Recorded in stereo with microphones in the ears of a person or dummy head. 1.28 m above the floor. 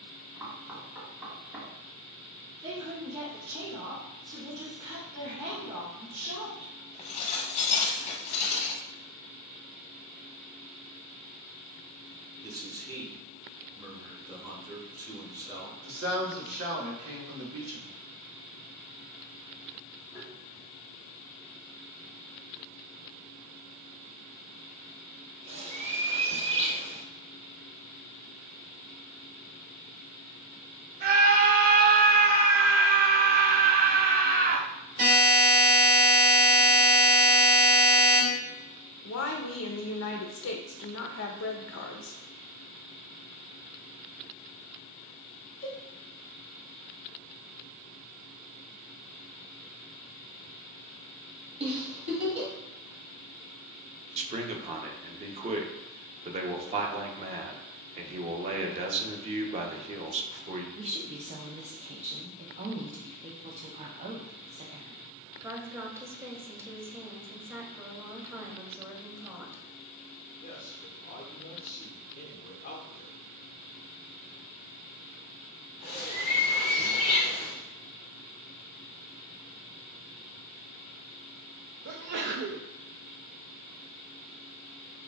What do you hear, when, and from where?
0.4 s knocking: centre (ahead or behind), 1.5 m
2.6 s a woman speaking: 30° right (ahead or behind), 1.8 m
7.0 s dishes clattering: 35° left (ahead or behind), 0.7 m
12.4 s a man speaking: 20° right (ahead or behind), 0.9 m
15.8 s a man speaking: 65° right (ahead or behind), 1.1 m
20.1 s tapping: 10° left (ahead or behind), 1.3 m
25.5 s a bird: 30° right (ahead or behind), 0.8 m
31.0 s a scream: 45° right (ahead or behind), 0.5 m
35.0 s a buzzer: 45° right (ahead or behind), 1.6 m
39.0 s a woman speaking: 70° left (ahead or behind), 0.7 m
45.6 s a cowbell: 65° left (ahead or behind), 1.0 m
51.6 s a giggle: 35° right (ahead or behind), 1.4 m
54.2 s a man speaking: 35° right (ahead or behind), 0.7 m
60.8 s a woman speaking: 30° right (ahead or behind), 0.6 m
65.4 s a woman speaking: 15° right (ahead or behind), 0.8 m
70.4 s a man speaking: 45° left (ahead or behind), 1.1 m
75.8 s a bird: 45° left (ahead or behind), 1.6 m
81.8 s a sneeze: 55° right (ahead or behind), 0.6 m